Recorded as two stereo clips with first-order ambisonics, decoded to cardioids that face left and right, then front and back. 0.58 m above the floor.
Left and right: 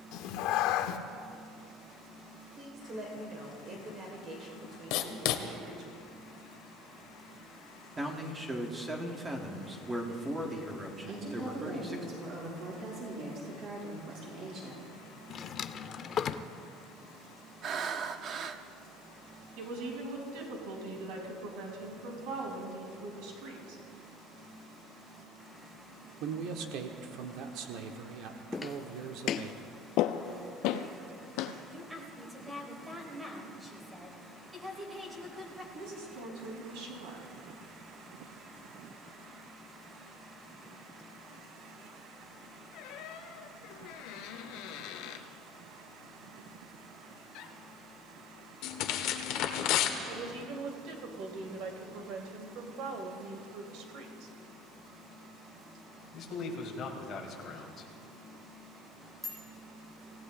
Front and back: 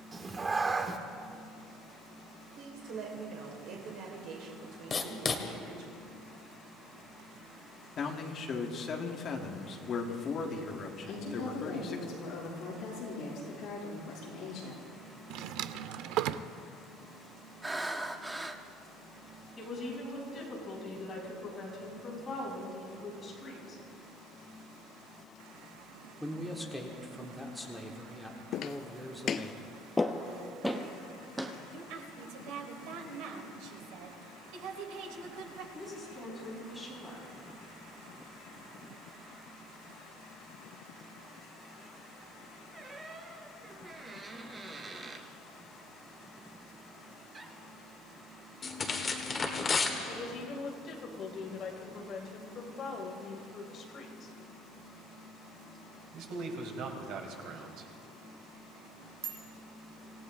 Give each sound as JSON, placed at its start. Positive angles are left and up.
{"t": 0.1, "sound": "a cat meowing", "azimuth_deg": 110, "distance_m": 0.7}
{"t": 2.5, "sound": "a woman speaking", "azimuth_deg": -150, "distance_m": 2.5}
{"t": 4.9, "sound": "writing", "azimuth_deg": 70, "distance_m": 1.2}
{"t": 8.0, "sound": "a man speaking", "azimuth_deg": -20, "distance_m": 1.4}
{"t": 11.1, "sound": "a woman speaking", "azimuth_deg": -45, "distance_m": 7.5}
{"t": 15.3, "sound": "a drawer", "azimuth_deg": 145, "distance_m": 0.5}
{"t": 17.6, "sound": "breathing", "azimuth_deg": -105, "distance_m": 0.7}
{"t": 19.6, "sound": "a woman speaking", "azimuth_deg": -70, "distance_m": 4.5}
{"t": 26.2, "sound": "a man speaking", "azimuth_deg": -90, "distance_m": 1.3}
{"t": 28.5, "sound": "footsteps", "azimuth_deg": 15, "distance_m": 0.7}
{"t": 31.7, "sound": "a woman speaking", "azimuth_deg": -175, "distance_m": 2.5}
{"t": 35.7, "sound": "a woman speaking", "azimuth_deg": -90, "distance_m": 4.5}
{"t": 42.7, "sound": "a squeak", "azimuth_deg": 105, "distance_m": 1.4}
{"t": 48.6, "sound": "tearing paper", "azimuth_deg": 70, "distance_m": 1.5}
{"t": 50.1, "sound": "a woman speaking", "azimuth_deg": -60, "distance_m": 2.5}
{"t": 56.1, "sound": "a man speaking", "azimuth_deg": 145, "distance_m": 3.0}
{"t": 59.2, "sound": "a bicycle bell", "azimuth_deg": -165, "distance_m": 5.0}